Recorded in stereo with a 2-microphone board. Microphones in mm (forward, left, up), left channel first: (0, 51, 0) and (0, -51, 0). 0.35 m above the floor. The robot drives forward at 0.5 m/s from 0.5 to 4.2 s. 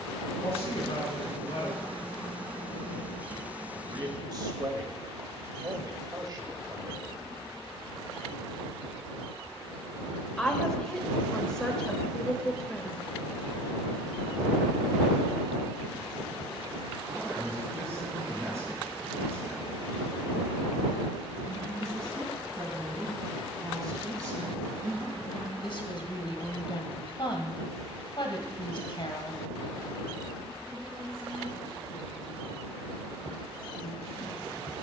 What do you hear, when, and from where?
0.4 s a man speaking: 70° left (ahead or behind), 3 m; by 1.8 s 65° left (ahead or behind), 3 m
3.9 s a man speaking: 40° right (ahead or behind), 1.1 m
10.4 s a woman speaking: 5° left (ahead or behind), 1.0 m
17.1 s a man speaking: 40° right (ahead or behind), 3.5 m
21.5 s a woman speaking: 35° right (ahead or behind), 3.5 m
25.6 s a woman speaking: 50° left (ahead or behind), 1.7 m
30.7 s a woman speaking: 50° right (ahead or behind), 2 m